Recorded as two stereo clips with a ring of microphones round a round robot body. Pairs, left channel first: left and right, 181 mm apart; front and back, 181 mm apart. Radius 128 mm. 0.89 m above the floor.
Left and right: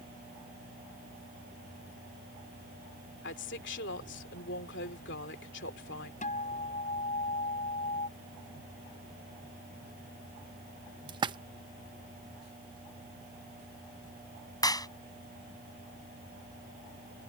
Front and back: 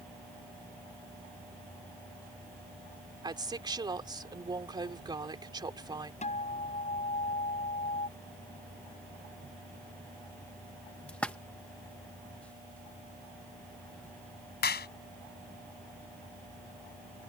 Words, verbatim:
Add six shallots and one clove of garlic chopped fine.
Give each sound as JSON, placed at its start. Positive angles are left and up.
{"t": 3.2, "sound": "a woman speaking", "azimuth_deg": 115}
{"t": 6.2, "sound": "a guitar", "azimuth_deg": 45}
{"t": 11.1, "sound": "a splash", "azimuth_deg": -75}
{"t": 14.6, "sound": "a clap", "azimuth_deg": 20}